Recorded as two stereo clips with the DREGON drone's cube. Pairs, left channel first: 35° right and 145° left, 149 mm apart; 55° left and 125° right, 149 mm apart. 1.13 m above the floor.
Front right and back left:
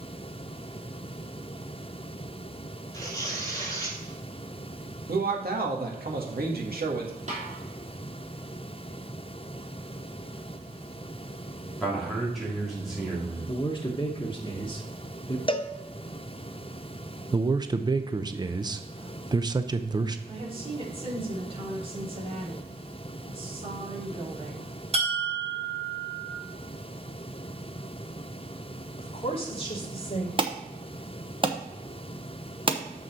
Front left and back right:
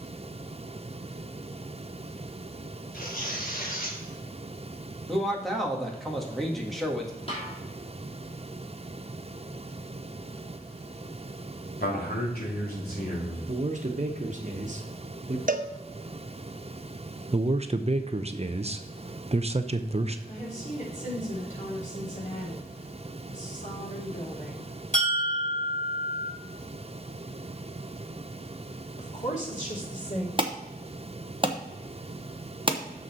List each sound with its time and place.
2.9 s tearing paper: 35° left, 3.5 m
5.1 s a man speaking: 145° left, 1.8 m
7.3 s a snare drum: 105° left, 3 m
11.8 s a man speaking: 55° left, 3 m
13.5 s a man speaking: 90° right, 1.0 m
15.5 s a cowbell: 90° right, 0.8 m
17.3 s a man speaking: 160° right, 0.6 m
20.3 s a woman speaking: 90° left, 4 m
24.9 s a bell: 95° left, 5 m
29.0 s a woman speaking: 20° left, 3 m
30.4 s an alarm: 170° right, 1.0 m